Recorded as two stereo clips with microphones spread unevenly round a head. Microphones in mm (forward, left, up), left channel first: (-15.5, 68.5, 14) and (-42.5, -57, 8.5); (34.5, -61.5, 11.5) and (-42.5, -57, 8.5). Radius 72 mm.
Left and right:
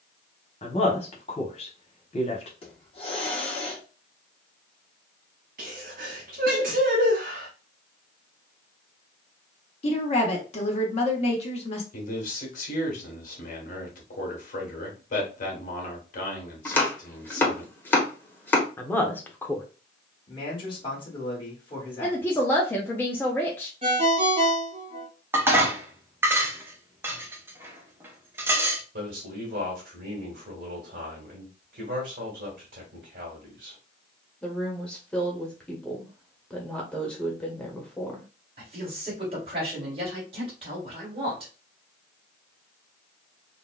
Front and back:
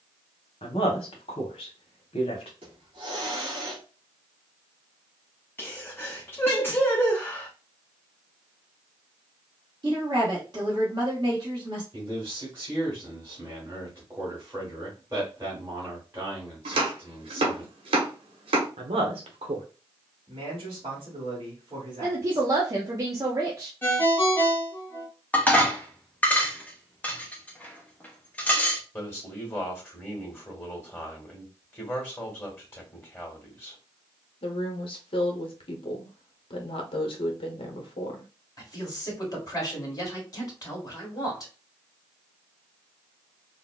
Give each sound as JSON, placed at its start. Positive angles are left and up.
{"t": 0.6, "sound": "a woman speaking", "azimuth_deg": 25, "distance_m": 0.9}
{"t": 2.6, "sound": "a hiss", "azimuth_deg": 125, "distance_m": 1.4}
{"t": 5.6, "sound": "a sneeze", "azimuth_deg": -70, "distance_m": 0.7}
{"t": 9.8, "sound": "a woman speaking", "azimuth_deg": 115, "distance_m": 1.2}
{"t": 11.9, "sound": "a man speaking", "azimuth_deg": 105, "distance_m": 1.6}
{"t": 16.6, "sound": "chopping", "azimuth_deg": 155, "distance_m": 1.0}
{"t": 18.8, "sound": "a woman speaking", "azimuth_deg": 155, "distance_m": 0.9}
{"t": 20.3, "sound": "a man speaking", "azimuth_deg": 135, "distance_m": 1.4}
{"t": 22.0, "sound": "a woman speaking", "azimuth_deg": 140, "distance_m": 0.6}
{"t": 23.8, "sound": "a ringtone", "azimuth_deg": -60, "distance_m": 1.0}
{"t": 25.3, "sound": "dishes clattering", "azimuth_deg": -40, "distance_m": 0.6}
{"t": 28.9, "sound": "a man speaking", "azimuth_deg": -65, "distance_m": 1.7}
{"t": 34.4, "sound": "a woman speaking", "azimuth_deg": -5, "distance_m": 0.9}
{"t": 38.6, "sound": "a man speaking", "azimuth_deg": -45, "distance_m": 1.8}